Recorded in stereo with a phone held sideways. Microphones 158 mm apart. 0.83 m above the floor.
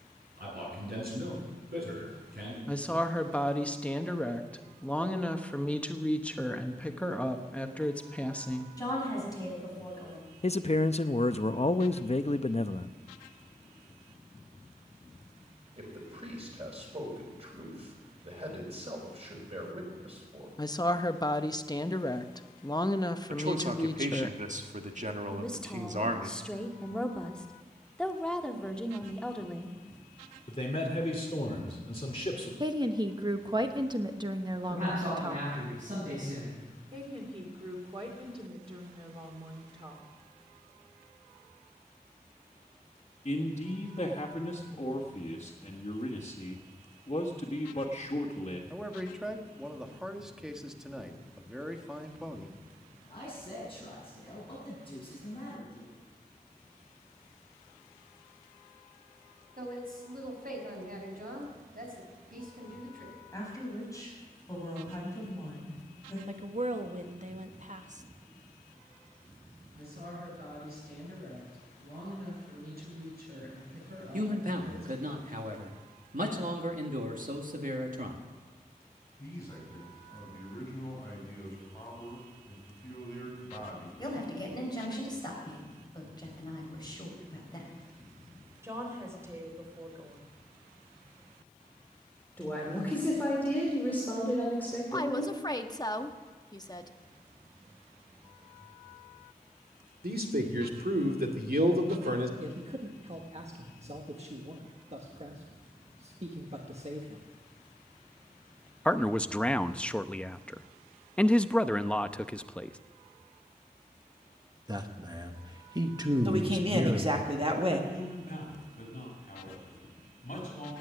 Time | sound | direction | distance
0.4 | a man speaking | 80° right | 8.5 m
2.7 | a woman speaking | 10° left (ahead or behind) | 1.1 m
8.8 | a woman speaking | 25° left (ahead or behind) | 5.5 m
10.4 | a man speaking | 45° left (ahead or behind) | 0.5 m
15.8 | a man speaking | 40° right (ahead or behind) | 4.5 m
20.6 | a woman speaking | 25° left (ahead or behind) | 0.7 m
23.3 | a man speaking | 50° right (ahead or behind) | 1.5 m
25.3 | a woman speaking | 5° left (ahead or behind) | 1.5 m
30.5 | a man speaking | 40° left (ahead or behind) | 2.5 m
32.6 | a woman speaking | 30° right (ahead or behind) | 1.1 m
34.7 | a man speaking | 55° right (ahead or behind) | 7 m
36.9 | a woman speaking | 35° right (ahead or behind) | 3 m
43.2 | a man speaking | 45° left (ahead or behind) | 1.6 m
48.7 | a man speaking | 5° right (ahead or behind) | 1.3 m
53.1 | a man speaking | 35° left (ahead or behind) | 7.5 m
59.6 | a woman speaking | 65° right (ahead or behind) | 4.5 m
63.3 | a woman speaking | 20° left (ahead or behind) | 5.5 m
66.3 | a woman speaking | 50° right (ahead or behind) | 1.2 m
69.8 | a woman speaking | 85° right | 10 m
74.1 | a man speaking | 60° right (ahead or behind) | 1.7 m
79.2 | a man speaking | 20° left (ahead or behind) | 6.5 m
84.0 | a woman speaking | 30° left (ahead or behind) | 5 m
88.6 | a woman speaking | 15° right (ahead or behind) | 3.5 m
92.4 | a woman speaking | 10° left (ahead or behind) | 2.5 m
94.9 | a woman speaking | 25° left (ahead or behind) | 1.0 m
100.0 | a man speaking | 75° right (ahead or behind) | 2 m
102.4 | a man speaking | 45° right (ahead or behind) | 1.4 m
108.8 | a man speaking | 10° left (ahead or behind) | 0.6 m
114.7 | a man speaking | 25° right (ahead or behind) | 1.1 m
116.2 | a man speaking | 35° right (ahead or behind) | 1.7 m
117.9 | a man speaking | 55° left (ahead or behind) | 5.5 m